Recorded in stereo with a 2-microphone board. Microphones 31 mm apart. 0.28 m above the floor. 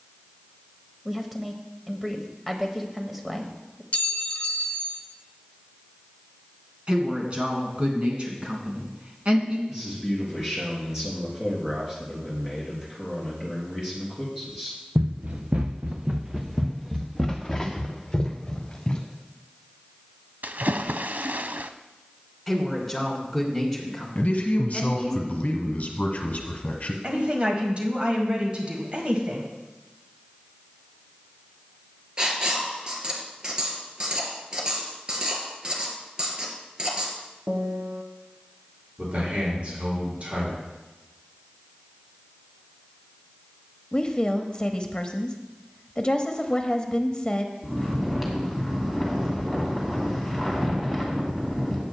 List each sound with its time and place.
1.1 s a woman speaking: 5° right (ahead or behind), 1.2 m
3.9 s a clink: 50° left (ahead or behind), 1.1 m
6.9 s a woman speaking: 35° right (ahead or behind), 3 m
9.7 s a man speaking: 15° right (ahead or behind), 3.5 m
14.9 s running footsteps: 50° right (ahead or behind), 1.1 m; by 19.0 s 25° left (ahead or behind), 2 m
20.4 s a splash: 65° right (ahead or behind), 0.5 m
22.5 s a woman speaking: centre (ahead or behind), 2.5 m
24.1 s a man speaking: 45° left (ahead or behind), 1.4 m
27.0 s a woman speaking: 40° right (ahead or behind), 1.9 m
32.2 s writing: 25° right (ahead or behind), 2 m
37.5 s a piano: 60° right (ahead or behind), 1.0 m
39.0 s a man speaking: 40° right (ahead or behind), 5 m
43.9 s a woman speaking: 25° left (ahead or behind), 1.0 m
47.6 s snoring: 5° right (ahead or behind), 2.5 m